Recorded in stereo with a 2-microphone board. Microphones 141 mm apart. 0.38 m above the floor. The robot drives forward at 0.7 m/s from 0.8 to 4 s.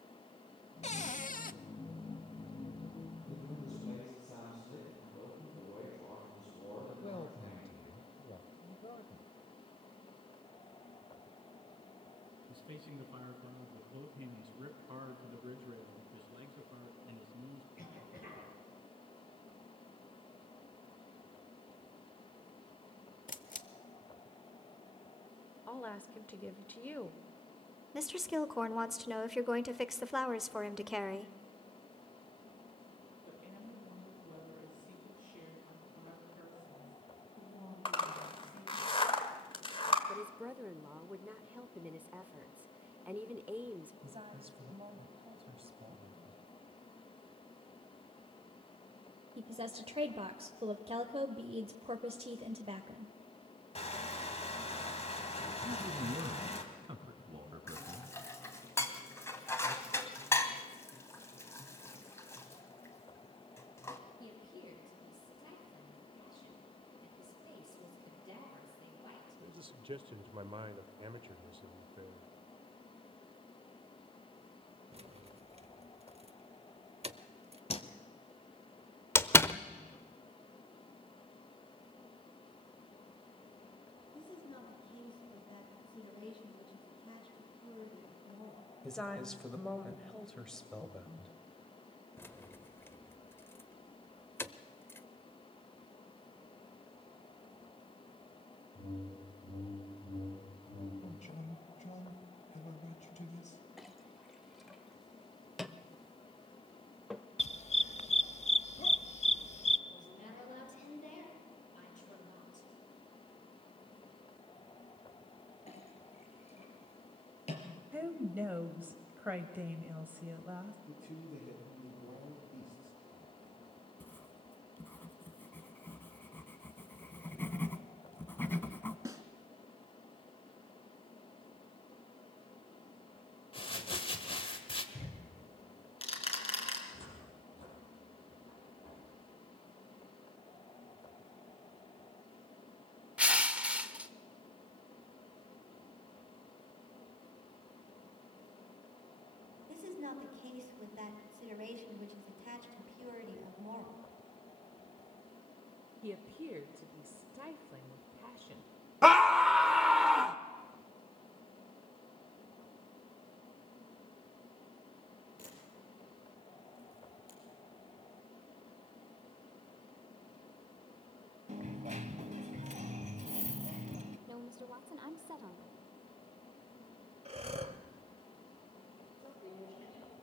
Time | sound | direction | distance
0.8 | a cupboard door | 50° left (ahead or behind) | 0.8 m
3.2 | a man speaking | 55° left (ahead or behind) | 9 m
7.0 | a man speaking | 45° left (ahead or behind) | 1.5 m
12.5 | a man speaking | 35° right (ahead or behind) | 3.5 m
17.8 | a cough | 80° left | 8 m
23.3 | a camera shutter | 70° left (ahead or behind) | 1.0 m
25.7 | a woman speaking | 15° left (ahead or behind) | 1.0 m
27.9 | a woman speaking | centre (ahead or behind) | 0.9 m
33.2 | a woman speaking | 70° left (ahead or behind) | 7.5 m
37.9 | a zipper | 40° left (ahead or behind) | 1.6 m
40.1 | a woman speaking | 10° right (ahead or behind) | 0.8 m
44.0 | a woman speaking | 45° right (ahead or behind) | 2.5 m
49.4 | a woman speaking | 45° right (ahead or behind) | 1.1 m
53.8 | crushing | 50° left (ahead or behind) | 2.5 m
55.6 | a man speaking | 35° right (ahead or behind) | 3 m
57.7 | dishes clattering | 20° left (ahead or behind) | 1.8 m
64.2 | a woman speaking | 30° left (ahead or behind) | 7.5 m
69.4 | a man speaking | 40° right (ahead or behind) | 0.9 m
74.9 | keys jangling | 45° right (ahead or behind) | 0.8 m
77.7 | a whoosh | 45° left (ahead or behind) | 1.2 m
79.2 | a door slam | 15° left (ahead or behind) | 0.7 m
84.1 | a woman speaking | 35° left (ahead or behind) | 5.5 m
88.8 | a woman speaking | 5° left (ahead or behind) | 2 m
92.2 | keys jangling | 15° left (ahead or behind) | 0.8 m
98.8 | a whoosh | 50° left (ahead or behind) | 6.5 m
101.0 | a man speaking | 60° left (ahead or behind) | 2.5 m
103.8 | a clink | centre (ahead or behind) | 1.0 m
107.4 | a dog barking | 50° left (ahead or behind) | 0.6 m
109.9 | a woman speaking | 60° left (ahead or behind) | 7.5 m
115.7 | a clink | 50° left (ahead or behind) | 4 m
117.9 | a woman speaking | 15° right (ahead or behind) | 1.9 m
120.9 | a man speaking | 60° left (ahead or behind) | 6 m
124.0 | writing | 15° left (ahead or behind) | 1.0 m
129.1 | a snare drum | 20° right (ahead or behind) | 1.8 m
133.5 | crumpling | 40° left (ahead or behind) | 1.5 m
134.9 | ticking | 45° left (ahead or behind) | 3.5 m
136.9 | a cupboard door | 45° left (ahead or behind) | 6 m
143.2 | crushing | 10° right (ahead or behind) | 0.8 m
149.7 | a woman speaking | 65° right (ahead or behind) | 3 m
156.0 | a woman speaking | 15° right (ahead or behind) | 1.0 m
159.0 | a scream | 5° right (ahead or behind) | 0.8 m
165.4 | a camera shutter | 80° left | 5 m
171.5 | a dropped coin | 60° right (ahead or behind) | 1.2 m
174.3 | a woman speaking | 30° right (ahead or behind) | 1.0 m
177.2 | breathing | 45° right (ahead or behind) | 1.2 m
179.2 | a woman speaking | 30° left (ahead or behind) | 6 m